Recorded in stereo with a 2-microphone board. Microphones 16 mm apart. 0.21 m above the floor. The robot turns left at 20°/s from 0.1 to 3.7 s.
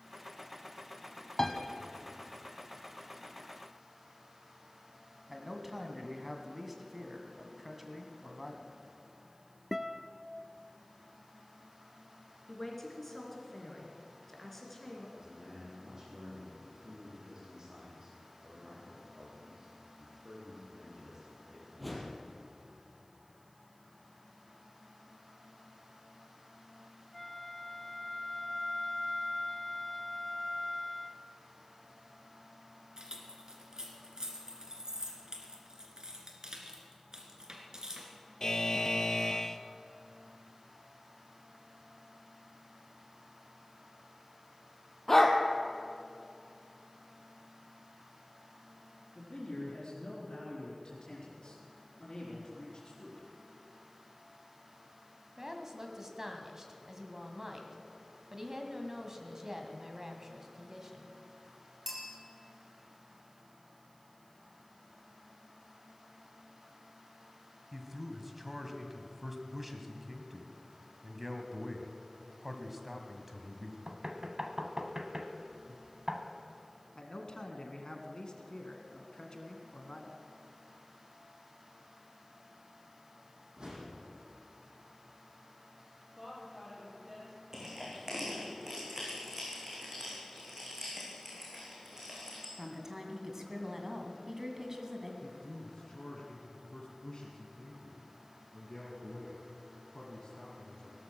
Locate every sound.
1.4 s a piano: 35° left (ahead or behind), 1.1 m
5.3 s a man speaking: 10° right (ahead or behind), 1.7 m
9.7 s a guitar: 10° right (ahead or behind), 0.5 m
12.5 s a man speaking: 15° left (ahead or behind), 3 m
15.2 s a man speaking: 45° right (ahead or behind), 7 m
21.8 s a whoosh: centre (ahead or behind), 3 m
27.1 s a flute: 10° left (ahead or behind), 0.8 m
33.0 s keys jangling: 45° right (ahead or behind), 2.5 m
38.4 s a buzzer: 35° left (ahead or behind), 0.8 m
45.1 s a dog barking: 20° left (ahead or behind), 1.5 m
49.1 s a man speaking: 55° left (ahead or behind), 4 m
55.4 s a woman speaking: 25° right (ahead or behind), 1.7 m
61.9 s a bell: 5° right (ahead or behind), 4 m
67.7 s a man speaking: 10° right (ahead or behind), 1.5 m
73.9 s knocking: 35° right (ahead or behind), 1.2 m
77.0 s a man speaking: 55° left (ahead or behind), 1.8 m
83.6 s a whoosh: 60° right (ahead or behind), 6.5 m
86.2 s a woman speaking: 15° right (ahead or behind), 6.5 m
87.5 s crushing: 30° right (ahead or behind), 5 m
92.6 s a woman speaking: 25° right (ahead or behind), 1.8 m
95.2 s a man speaking: 50° left (ahead or behind), 2.5 m